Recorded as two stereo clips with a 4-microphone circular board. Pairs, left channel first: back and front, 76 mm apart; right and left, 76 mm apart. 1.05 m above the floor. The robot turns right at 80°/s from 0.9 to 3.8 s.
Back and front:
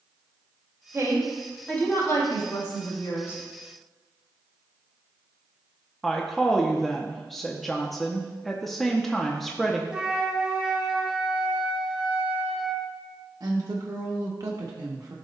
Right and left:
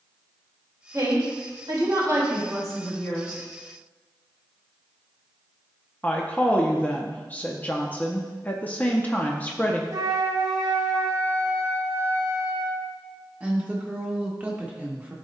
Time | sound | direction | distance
0.9 | a woman speaking | 45° left | 2 m
6.0 | a woman speaking | 100° right | 0.6 m
9.9 | a flute | 75° left | 1.2 m
13.4 | a woman speaking | 20° left | 1.4 m